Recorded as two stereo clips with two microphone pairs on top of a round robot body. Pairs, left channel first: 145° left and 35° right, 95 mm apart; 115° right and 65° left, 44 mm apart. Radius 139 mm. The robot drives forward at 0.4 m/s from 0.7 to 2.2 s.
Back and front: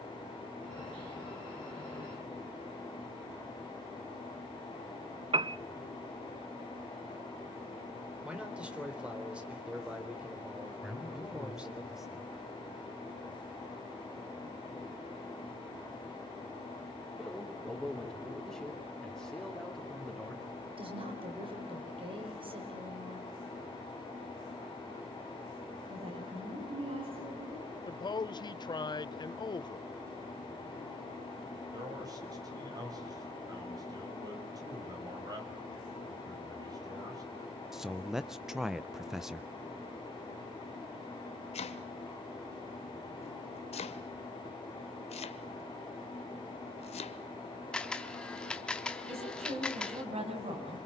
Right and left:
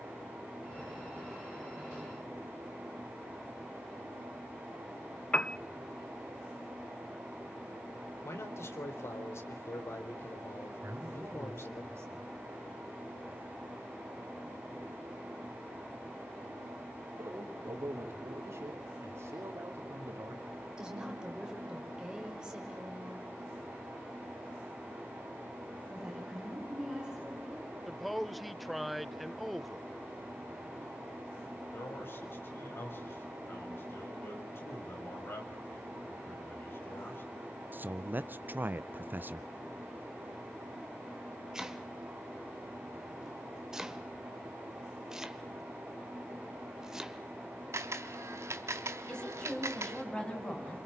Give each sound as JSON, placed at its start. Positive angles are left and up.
{"t": 5.3, "sound": "a piano", "azimuth_deg": -50, "distance_m": 0.6}
{"t": 8.2, "sound": "a man speaking", "azimuth_deg": -115, "distance_m": 4.0}
{"t": 10.8, "sound": "a man speaking", "azimuth_deg": 50, "distance_m": 4.5}
{"t": 17.2, "sound": "a man speaking", "azimuth_deg": 55, "distance_m": 3.5}
{"t": 20.8, "sound": "a woman speaking", "azimuth_deg": -5, "distance_m": 6.0}
{"t": 25.9, "sound": "a woman speaking", "azimuth_deg": -10, "distance_m": 10.0}
{"t": 27.9, "sound": "a man speaking", "azimuth_deg": 155, "distance_m": 0.7}
{"t": 31.7, "sound": "a man speaking", "azimuth_deg": -85, "distance_m": 7.5}
{"t": 37.7, "sound": "a man speaking", "azimuth_deg": 55, "distance_m": 0.7}
{"t": 41.5, "sound": "chopping", "azimuth_deg": 145, "distance_m": 1.4}
{"t": 47.7, "sound": "a camera shutter", "azimuth_deg": 65, "distance_m": 0.6}
{"t": 49.1, "sound": "a woman speaking", "azimuth_deg": -40, "distance_m": 6.0}